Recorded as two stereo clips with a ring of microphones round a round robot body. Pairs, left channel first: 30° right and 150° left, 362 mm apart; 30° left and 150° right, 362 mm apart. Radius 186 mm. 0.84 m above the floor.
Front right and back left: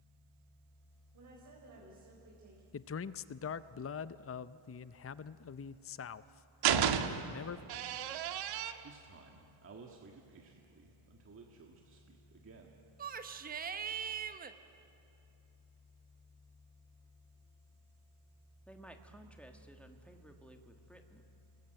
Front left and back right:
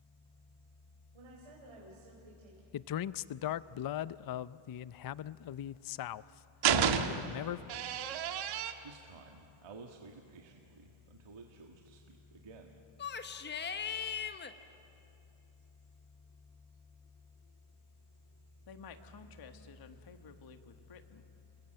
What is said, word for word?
When I said that I was simply taking... It drinks the dark blood of the inhabitant of the South. Never... This time, Alice waited patiently until it chose to speak again. For shame! They might contrast it unfavorably with Britain.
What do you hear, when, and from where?
1.1 s a woman speaking: 165° right, 4.5 m
2.7 s a man speaking: 15° left, 0.5 m
6.6 s a door slam: straight behind, 1.3 m
8.8 s a man speaking: 155° right, 1.7 m
13.0 s a shout: 85° left, 1.3 m
18.7 s a woman speaking: 55° left, 1.6 m